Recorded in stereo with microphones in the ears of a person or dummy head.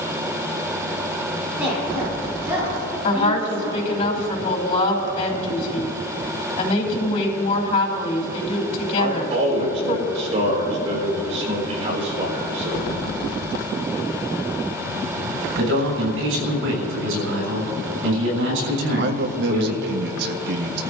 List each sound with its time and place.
1.6 s a woman speaking: 10° right (ahead or behind), 3.5 m
3.0 s a woman speaking: 50° left (ahead or behind), 4.5 m
9.0 s a man speaking: 35° right (ahead or behind), 4.5 m
15.6 s a man speaking: 85° right, 6.5 m
18.9 s a man speaking: 65° right (ahead or behind), 1.2 m